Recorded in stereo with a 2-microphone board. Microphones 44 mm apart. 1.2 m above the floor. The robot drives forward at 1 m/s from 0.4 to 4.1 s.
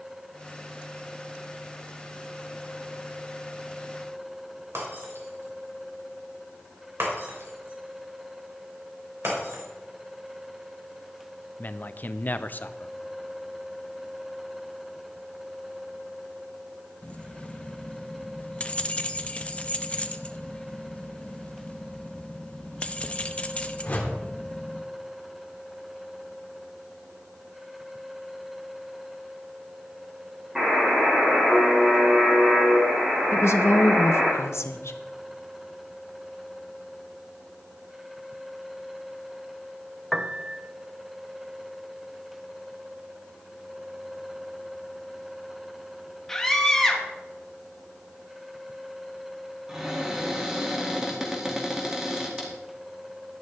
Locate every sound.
4.8 s breaking glass: 80° right, 3.5 m
11.6 s a man speaking: 40° left (ahead or behind), 0.6 m
17.0 s keys jangling: 30° left (ahead or behind), 0.6 m
23.8 s a whoosh: 35° left (ahead or behind), 1.8 m
30.6 s a buzzer: 15° right (ahead or behind), 6.5 m
33.3 s a woman speaking: 85° left, 0.8 m
40.1 s a piano: 15° right (ahead or behind), 0.6 m
46.3 s a scream: 5° left (ahead or behind), 2 m
49.7 s a cupboard door: 15° right (ahead or behind), 2.0 m